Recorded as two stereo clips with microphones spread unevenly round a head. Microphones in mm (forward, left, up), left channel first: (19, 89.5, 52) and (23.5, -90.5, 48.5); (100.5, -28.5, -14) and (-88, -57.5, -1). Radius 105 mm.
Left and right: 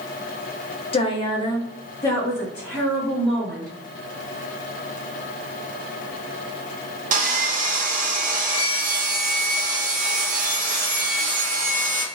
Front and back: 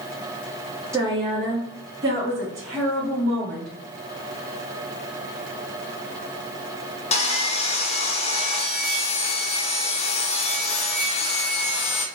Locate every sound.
0.9 s a woman speaking: 115° left, 0.8 m; by 3.7 s 175° left, 2.0 m
7.1 s sawing: 45° right, 0.7 m